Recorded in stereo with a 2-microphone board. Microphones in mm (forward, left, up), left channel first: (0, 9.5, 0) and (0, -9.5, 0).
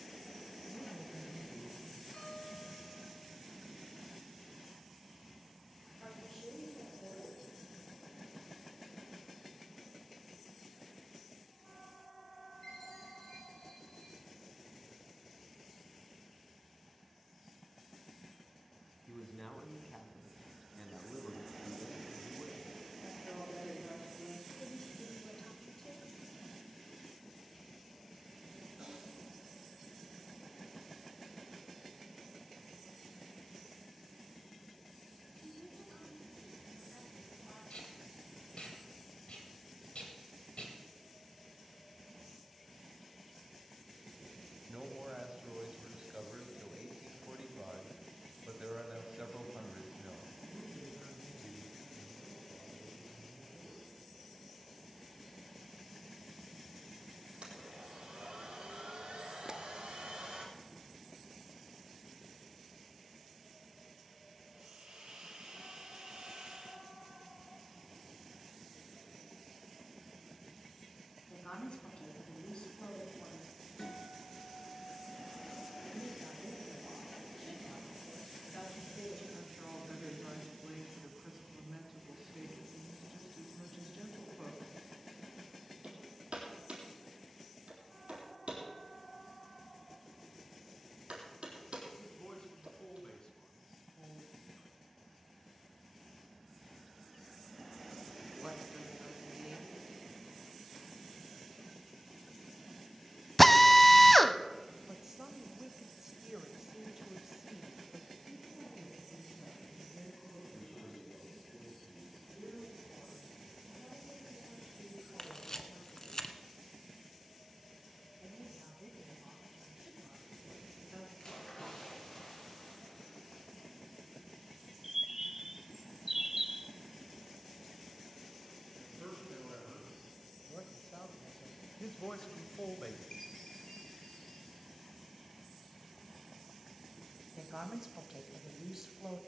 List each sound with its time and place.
0.7 s a man speaking: centre (ahead or behind), 2 m; by 2.0 s 20° right (ahead or behind), 2.0 m
2.1 s a guitar: 65° left (ahead or behind), 5.5 m
6.0 s a woman speaking: centre (ahead or behind), 6 m
12.6 s a chime: 50° left (ahead or behind), 7 m
19.1 s a man speaking: 15° left (ahead or behind), 1.7 m
23.0 s a woman speaking: 15° left (ahead or behind), 6.5 m
24.6 s a woman speaking: 25° left (ahead or behind), 1.6 m
28.8 s a snare drum: 35° right (ahead or behind), 4.5 m
35.3 s a woman speaking: 45° left (ahead or behind), 4 m
37.7 s tape being pulled: 80° left, 3 m
44.7 s a man speaking: 40° right (ahead or behind), 1.7 m
50.4 s a man speaking: 55° left (ahead or behind), 7.5 m
57.4 s a blender: 85° right, 4 m
59.5 s a pop: 40° right (ahead or behind), 0.8 m
64.5 s a hiss: 75° right (ahead or behind), 4 m
71.3 s a woman speaking: 60° left (ahead or behind), 3 m
73.8 s a guitar: 45° left (ahead or behind), 4.5 m
75.8 s a woman speaking: 20° left (ahead or behind), 5 m
79.3 s a woman speaking: 15° right (ahead or behind), 3 m
85.8 s hammering: 85° right, 4 m
92.0 s a man speaking: 40° left (ahead or behind), 2.5 m
98.3 s a woman speaking: 40° right (ahead or behind), 3 m
103.4 s a drill: 10° left (ahead or behind), 0.6 m
104.9 s a woman speaking: 25° right (ahead or behind), 1.0 m
108.2 s a woman speaking: 65° left (ahead or behind), 4 m
110.5 s a man speaking: 35° left (ahead or behind), 8 m
112.3 s a woman speaking: 60° left (ahead or behind), 6.5 m
115.2 s a camera shutter: 25° left (ahead or behind), 1.1 m
118.2 s a woman speaking: 45° right (ahead or behind), 2.5 m
121.2 s a splash: 40° left (ahead or behind), 6 m
124.8 s a bird: 25° right (ahead or behind), 0.6 m
128.8 s a man speaking: 40° right (ahead or behind), 4 m
130.5 s a man speaking: 20° left (ahead or behind), 1.0 m
131.8 s a man speaking: 20° left (ahead or behind), 0.9 m
133.1 s a chime: 35° left (ahead or behind), 3.5 m
137.4 s a woman speaking: 20° right (ahead or behind), 1.3 m